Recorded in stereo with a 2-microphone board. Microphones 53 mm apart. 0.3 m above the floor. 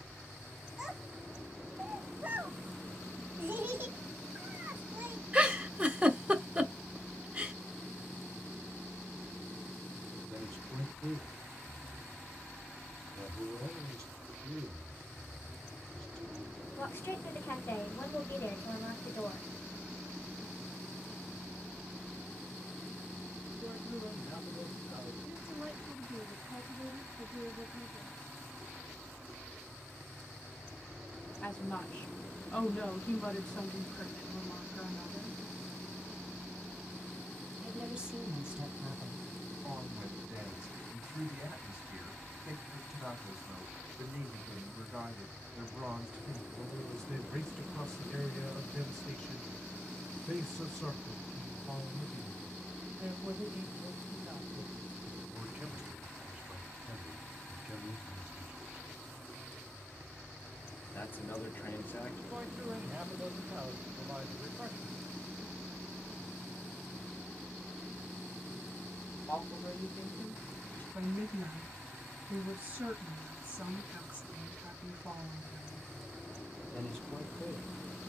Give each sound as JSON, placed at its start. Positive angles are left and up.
{"t": 0.8, "sound": "a child speaking", "side_deg": -15, "distance_m": 1.1}
{"t": 5.3, "sound": "a giggle", "side_deg": -25, "distance_m": 0.8}
{"t": 10.3, "sound": "a man speaking", "side_deg": 5, "distance_m": 3.0}
{"t": 16.8, "sound": "a woman speaking", "side_deg": 50, "distance_m": 1.9}
{"t": 23.6, "sound": "a man speaking", "side_deg": -5, "distance_m": 2.5}
{"t": 25.2, "sound": "a woman speaking", "side_deg": -20, "distance_m": 2.5}
{"t": 31.4, "sound": "a woman speaking", "side_deg": 15, "distance_m": 1.9}
{"t": 37.6, "sound": "a woman speaking", "side_deg": -20, "distance_m": 1.3}
{"t": 39.6, "sound": "a woman speaking", "side_deg": -15, "distance_m": 3.0}
{"t": 46.5, "sound": "a man speaking", "side_deg": 10, "distance_m": 3.0}
{"t": 53.0, "sound": "a man speaking", "side_deg": -35, "distance_m": 1.3}
{"t": 55.3, "sound": "a man speaking", "side_deg": -20, "distance_m": 1.1}
{"t": 60.8, "sound": "a man speaking", "side_deg": 40, "distance_m": 1.1}
{"t": 62.3, "sound": "a man speaking", "side_deg": -30, "distance_m": 1.0}
{"t": 69.3, "sound": "a man speaking", "side_deg": 35, "distance_m": 1.6}
{"t": 70.9, "sound": "a woman speaking", "side_deg": -25, "distance_m": 2.5}
{"t": 76.7, "sound": "a man speaking", "side_deg": 15, "distance_m": 1.8}